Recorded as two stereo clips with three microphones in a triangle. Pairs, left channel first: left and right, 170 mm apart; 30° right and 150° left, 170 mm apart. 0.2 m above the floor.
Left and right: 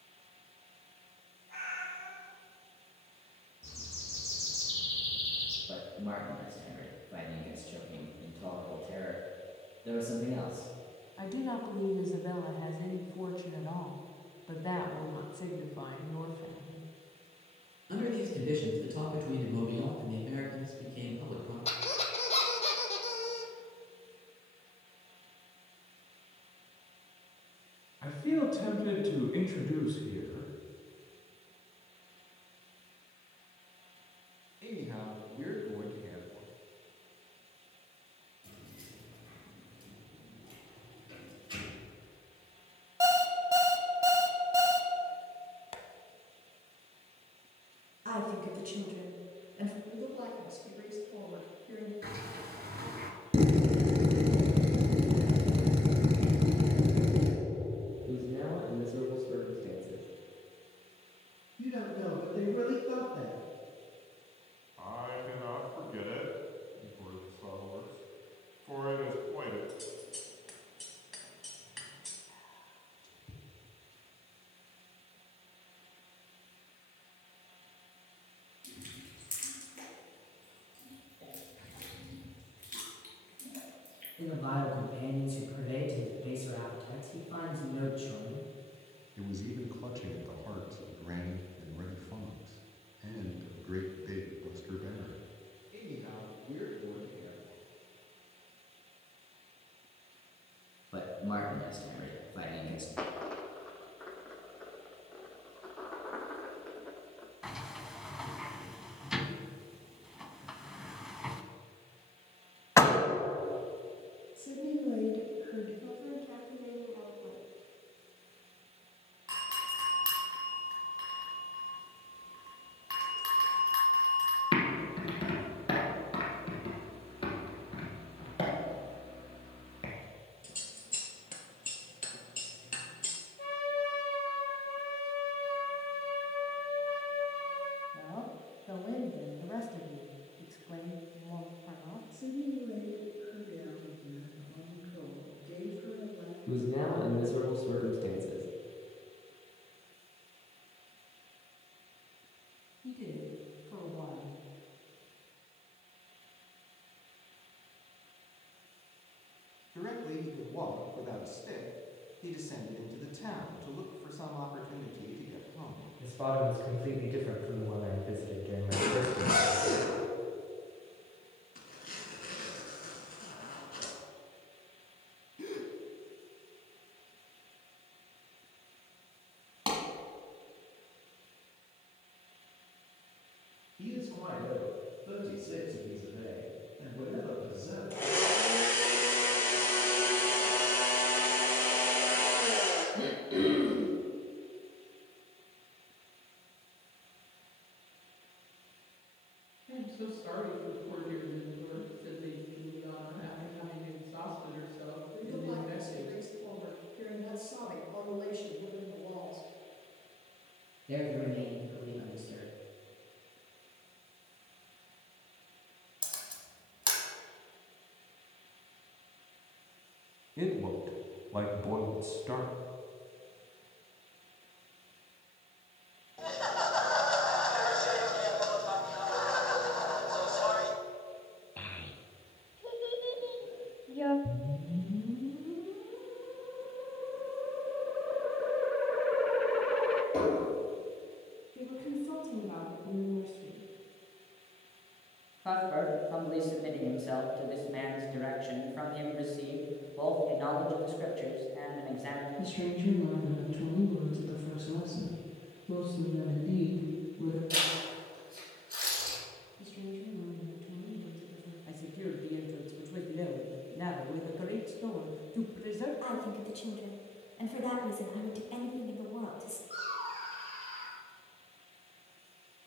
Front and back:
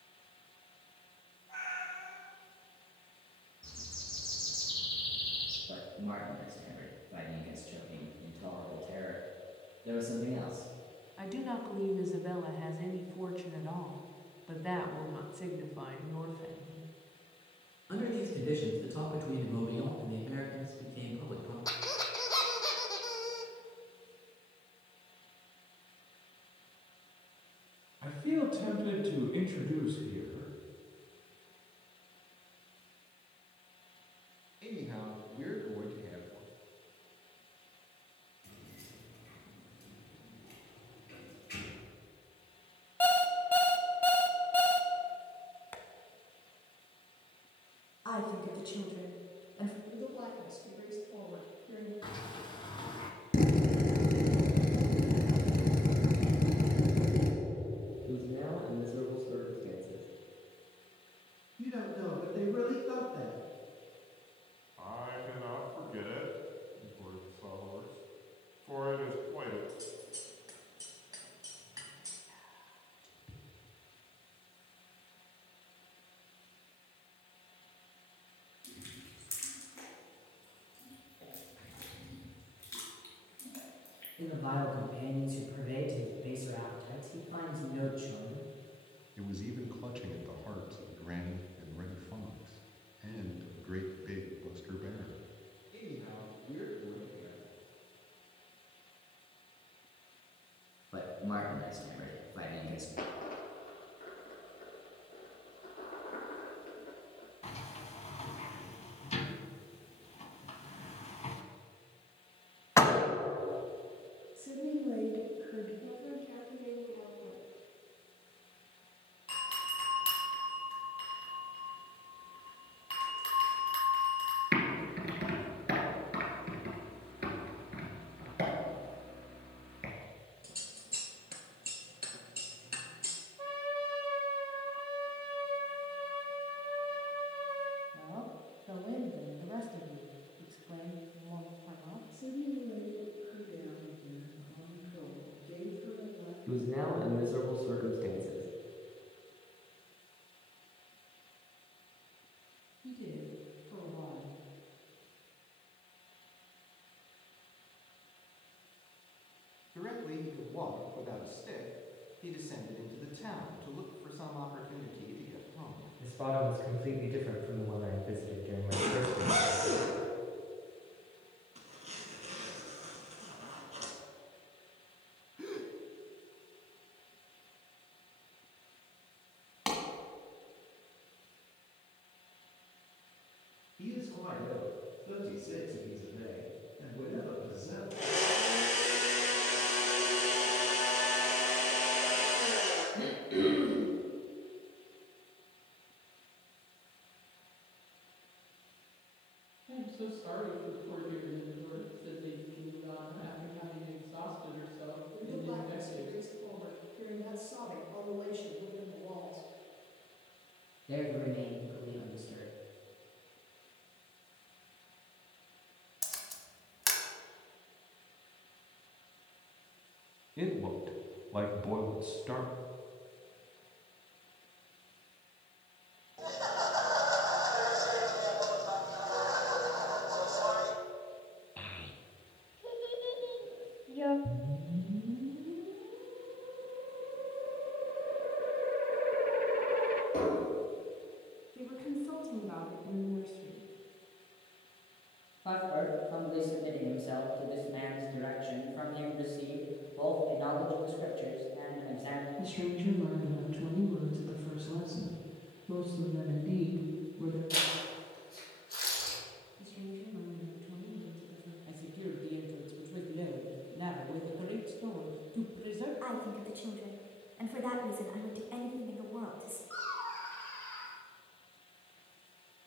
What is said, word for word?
But Martin asked Henry, fighting against choking intolerable terror. There was something else. I do not believe Isabella has any fortune at all, but that will not signify in your family. Under these conditions, the talk between de Morbihan and the Americans became public property. I feel tempted to introduce here. Anyhow, we're going to have one. I think of the children, and for the likeness be raised forward, hearing. He's now in miserable circumstances. You don't know, but they really thought that. I cannot forget it, reported the followers, for it is pointed. In the vile companions who pervade his baser appetites, he finds no children. It was even clutching at the hearts of Granny and Reddy Fox, and great big Buster Bear. Anyhow, we're going here. But Martin asked Henry, fighting against me. Sidney laid her children captivating outlet. Well, the wind and the rest of you, exclaimed Montparnasse. Sidney laid her down again on the pillow, gave her a left. Who is now in miserable circumstances. He did, for a while. Directly he could walk without a stick, he descended into the town to look for some opportunity to get home. This bottom was completely different from the one I visited during my first visit. He is quite old, thirty-six if he's of age, and without possessed. I'm so sorry for the poor dear Lindor, said Lady Luan, after having exhausted herself. The blackness raised forward, hearing that sobbing ululation within the walls. There he remained, completely undisturbed. It looked like boiled starch. Yeah. They were consulting about it in the nursery. Cuthbert, humbly submitting himself to this man's direction, from him received both a knowledge of the scriptures and an example. The stranger learned about twenty words at the first lesson. Most of them, indeed, were the... The stranger learned about twenty words at the first... I secured the entrance, which was low, narrow, with a great stone, to preserve... I think of the children, and for that reason I would do anything in the world to see...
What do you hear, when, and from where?
1.5 s a cat meowing: 95° right, 2.5 m
3.6 s a bird: 55° left, 2.5 m
5.7 s a man speaking: 165° right, 2.5 m
11.2 s a woman speaking: 65° left, 1.0 m
17.9 s a man speaking: 105° right, 2.5 m
21.6 s a squeak: 40° left, 0.9 m
28.0 s a man speaking: 130° left, 1.2 m
34.6 s a man speaking: 135° right, 1.3 m
38.4 s keys jangling: 25° right, 2.5 m
43.0 s an alarm clock: 85° right, 0.6 m
45.7 s tapping: 45° left, 0.6 m
48.0 s a woman speaking: 90° right, 2 m
49.8 s a woman speaking: 95° right, 3 m
52.0 s a sliding door: 90° right, 1.0 m
53.3 s a drill: 40° right, 0.9 m
58.1 s a man speaking: 155° right, 3 m
61.6 s a man speaking: 65° left, 1.6 m
64.8 s a man speaking: 150° right, 1.5 m
69.7 s scissors: straight behind, 1.7 m
72.3 s whispering: 70° left, 1.3 m
78.6 s crushing: 100° right, 2.5 m
84.2 s a man speaking: 140° left, 2.5 m
89.2 s a man speaking: 130° right, 1.1 m
95.7 s a man speaking: 90° right, 1.9 m
100.9 s a man speaking: 35° left, 2.0 m
103.0 s a dropped coin: 5° left, 1.0 m
107.4 s a sliding door: 5° right, 0.6 m
112.8 s a door slam: 30° left, 0.7 m
114.4 s a woman speaking: 90° left, 1.7 m
115.8 s a woman speaking: 20° right, 1.6 m
119.3 s a doorbell: 40° right, 1.9 m
124.5 s typing on a keyboard: 150° left, 1.5 m
130.4 s scissors: 125° left, 1.1 m
133.4 s a trumpet: 85° left, 2 m
137.9 s a woman speaking: 135° left, 1.1 m
142.1 s a woman speaking: 20° left, 2.5 m
146.5 s a man speaking: 75° left, 1.6 m
152.8 s a woman speaking: 15° left, 2 m
159.8 s a man speaking: 40° left, 1.3 m
166.0 s a man speaking: 150° right, 1.5 m
168.7 s a zipper: 110° left, 0.9 m
175.4 s a gasp: 70° left, 1.1 m
179.7 s a clap: 120° right, 1.5 m
183.8 s a man speaking: 45° right, 2.0 m
187.9 s a blender: 15° left, 1.0 m
192.9 s throat clearing: 25° right, 2.5 m
199.7 s a woman speaking: 100° left, 3 m
205.1 s a woman speaking: 100° left, 2.5 m
210.9 s a man speaking: 90° right, 2.0 m
216.0 s a camera shutter: 120° right, 1.1 m
220.4 s a man speaking: 135° right, 1.1 m
226.2 s laughter: 165° left, 1.0 m
231.6 s a child speaking: 30° left, 0.7 m
234.2 s a whoosh: 175° left, 0.6 m
240.1 s dishes clattering: 5° left, 3 m
241.6 s a woman speaking: 55° left, 1.9 m
245.4 s a man speaking: 5° left, 2.0 m
252.4 s a woman speaking: 70° left, 1.5 m
257.5 s a zipper: 60° right, 3 m
259.6 s a woman speaking: 80° left, 2 m
261.7 s a woman speaking: 140° left, 1.1 m
266.0 s a woman speaking: 80° left, 1.5 m
269.7 s laughter: 105° right, 1.4 m